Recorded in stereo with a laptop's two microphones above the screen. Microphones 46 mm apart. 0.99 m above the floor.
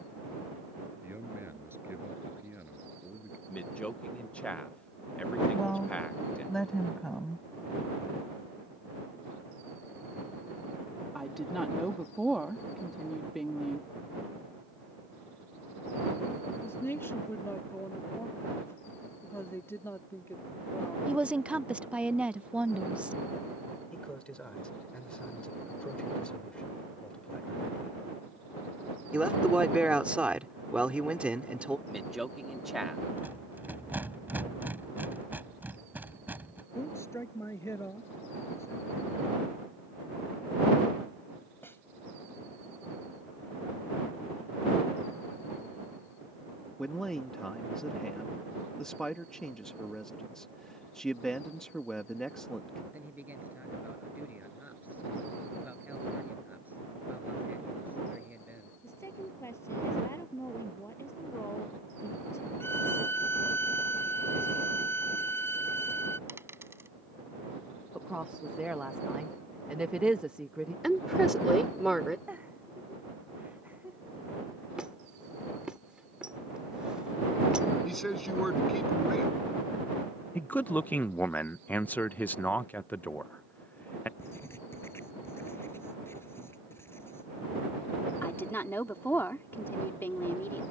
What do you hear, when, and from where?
1.0 s a man speaking: 55° right (ahead or behind)
3.5 s a man speaking: 25° left (ahead or behind)
5.5 s a woman speaking: 10° left (ahead or behind)
11.2 s a woman speaking: 5° right (ahead or behind)
16.6 s a woman speaking: 60° left (ahead or behind)
21.1 s a woman speaking: 25° right (ahead or behind)
23.9 s a man speaking: 20° left (ahead or behind)
29.1 s a man speaking: 25° right (ahead or behind)
31.9 s a man speaking: 5° right (ahead or behind)
33.2 s a rattle: 40° right (ahead or behind)
36.8 s a man speaking: 75° left (ahead or behind)
41.6 s a snare drum: 50° left (ahead or behind)
46.8 s a man speaking: 15° left (ahead or behind)
52.9 s a man speaking: 40° right (ahead or behind)
58.8 s a woman speaking: 70° left (ahead or behind)
62.6 s a violin: 55° left (ahead or behind)
66.3 s a dropped coin: 65° right (ahead or behind)
68.0 s a woman speaking: 25° right (ahead or behind)
70.8 s a woman speaking: 5° right (ahead or behind)
72.3 s a giggle: 35° right (ahead or behind)
74.8 s a squeak: 20° right (ahead or behind)
77.8 s a man speaking: 5° left (ahead or behind)
80.3 s a man speaking: 40° left (ahead or behind)
84.2 s writing: 55° left (ahead or behind)
88.2 s a woman speaking: 50° left (ahead or behind)